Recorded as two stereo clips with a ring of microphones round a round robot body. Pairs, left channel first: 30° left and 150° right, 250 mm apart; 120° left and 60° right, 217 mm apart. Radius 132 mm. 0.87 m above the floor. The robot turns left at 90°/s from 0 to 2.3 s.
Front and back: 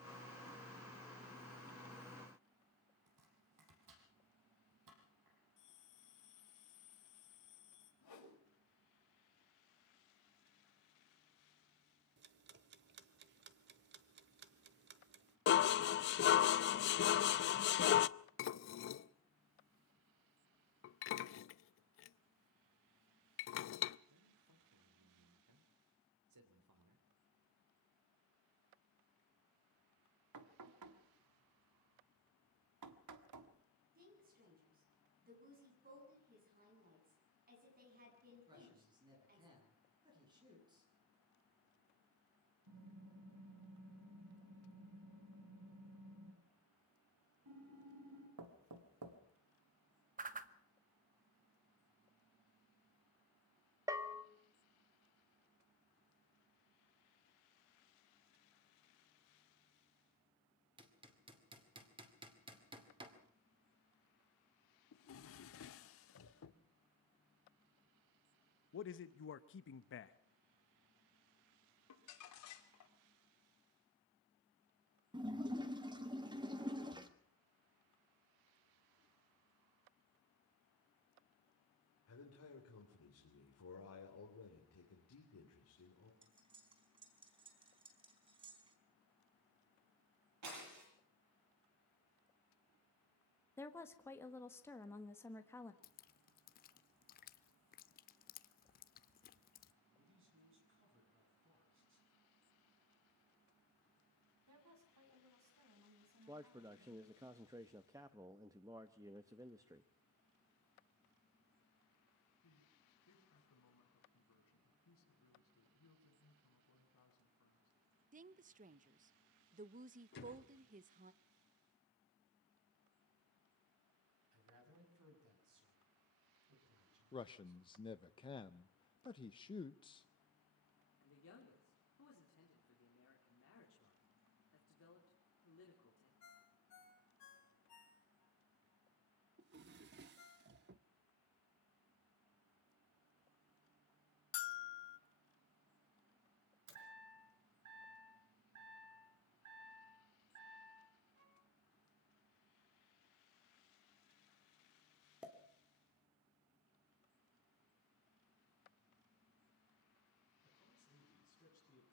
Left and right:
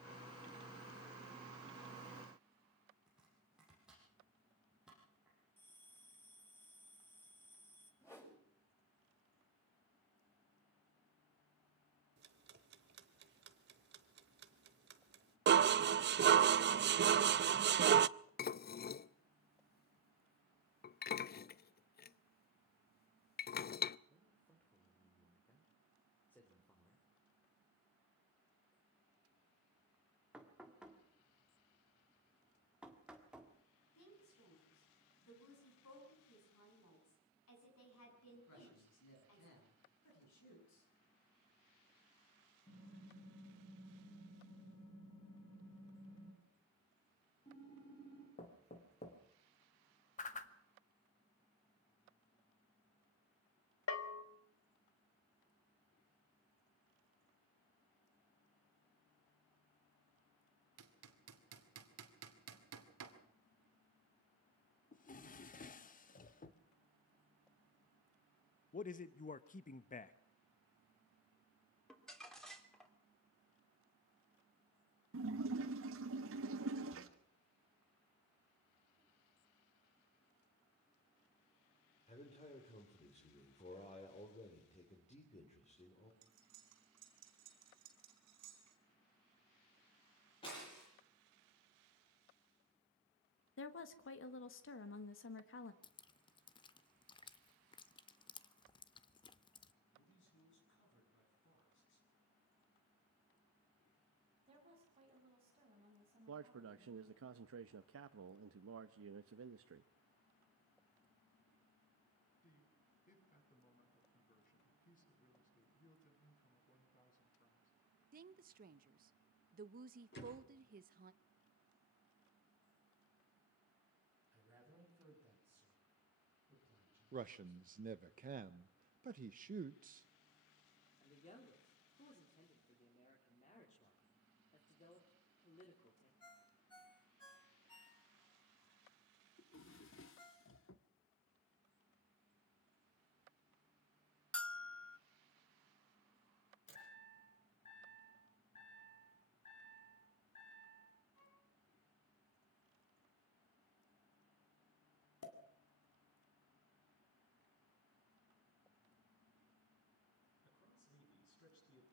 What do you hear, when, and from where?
3.1 s chopping: 145° right, 5.5 m
5.6 s a bell: 40° left, 4.5 m
8.0 s a whoosh: 40° left, 5.5 m
12.2 s ticking: 105° right, 0.9 m
15.5 s dishes clattering: 20° right, 0.6 m
18.4 s dishes clattering: 70° left, 0.5 m
24.1 s a man speaking: 155° right, 3 m
30.3 s knocking: 145° right, 1.6 m
34.0 s a woman speaking: 155° left, 8 m
38.5 s a man speaking: 135° left, 10 m
42.7 s typing on a keyboard: 170° right, 7 m
48.4 s knocking: 175° right, 1.9 m
50.2 s a whoosh: 165° left, 1.2 m
53.9 s a bell: 130° left, 1.5 m
60.8 s hammering: 80° right, 2.5 m
64.9 s a drawer: 70° left, 0.9 m
68.7 s a man speaking: 65° left, 0.8 m
71.9 s crumpling: 30° left, 3 m
75.1 s a splash: 80° right, 1.6 m
82.1 s a man speaking: 60° left, 3.5 m
86.2 s cutlery clinking: 80° right, 4.5 m
90.4 s breaking glass: 170° right, 9 m
93.6 s a woman speaking: 110° left, 1.5 m
95.8 s dripping: 65° left, 0.6 m
99.9 s a man speaking: 165° left, 8.5 m
104.5 s a woman speaking: 130° right, 6.5 m
106.3 s a man speaking: 75° right, 0.8 m
112.4 s a man speaking: 65° left, 7 m
118.1 s a woman speaking: 100° right, 0.6 m
120.1 s a door slam: 80° left, 7 m
124.3 s a man speaking: 140° right, 6 m
127.1 s a man speaking: 30° right, 0.6 m
131.0 s a man speaking: 65° left, 3 m
136.2 s a ringtone: 50° left, 7.5 m
139.4 s a drawer: 160° left, 0.7 m
144.3 s a bell: 35° left, 0.9 m
146.7 s a chime: 175° right, 4.5 m
151.2 s a violin: 160° left, 6.5 m
155.2 s a pop: 125° left, 2.5 m
160.4 s a man speaking: 110° left, 7.5 m